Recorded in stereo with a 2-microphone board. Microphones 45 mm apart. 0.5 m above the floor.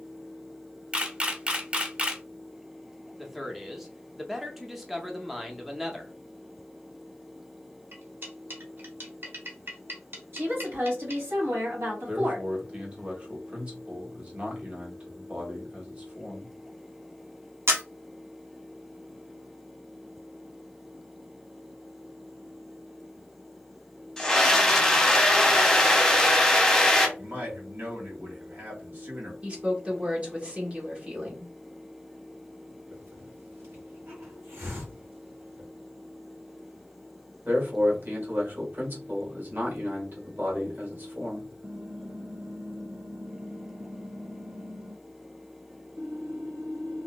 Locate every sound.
0.9 s a camera shutter: 30° right (ahead or behind), 0.6 m
3.2 s a man speaking: 5° right (ahead or behind), 0.7 m
7.9 s cutlery clinking: 60° right (ahead or behind), 1.0 m
10.3 s a woman speaking: 70° right (ahead or behind), 2.5 m
12.1 s a man speaking: 30° right (ahead or behind), 1.4 m
17.7 s a camera shutter: 75° right (ahead or behind), 0.8 m
24.2 s a scream: 10° left (ahead or behind), 1.0 m
27.2 s a man speaking: 50° right (ahead or behind), 2 m
29.4 s a woman speaking: 30° right (ahead or behind), 1.4 m
32.9 s a hiss: 80° right, 2.0 m
37.5 s a man speaking: 55° right (ahead or behind), 1.7 m
41.6 s typing on a keyboard: 70° right (ahead or behind), 1.3 m